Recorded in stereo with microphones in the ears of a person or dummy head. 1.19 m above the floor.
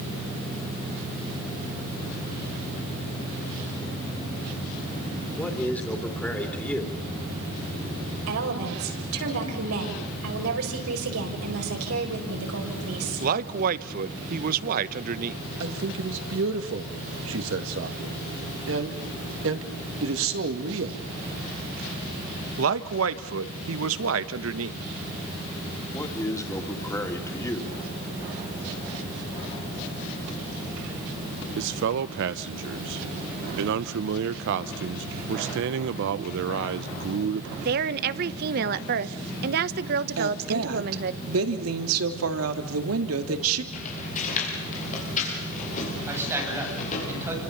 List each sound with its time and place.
5.4 s a man speaking: 10° left (ahead or behind), 3 m
8.3 s a woman speaking: 85° right, 5.5 m
13.2 s a man speaking: 50° right (ahead or behind), 0.9 m
15.6 s a man speaking: 70° right (ahead or behind), 2 m
22.6 s a man speaking: 80° right, 1.2 m
25.9 s a man speaking: 15° left (ahead or behind), 2.5 m
31.6 s a man speaking: 70° right (ahead or behind), 0.5 m
37.6 s a woman speaking: 55° right (ahead or behind), 1.0 m
40.2 s a woman speaking: 85° right, 2.5 m
43.7 s footsteps: 45° left (ahead or behind), 6 m
46.1 s a man speaking: 15° right (ahead or behind), 8.5 m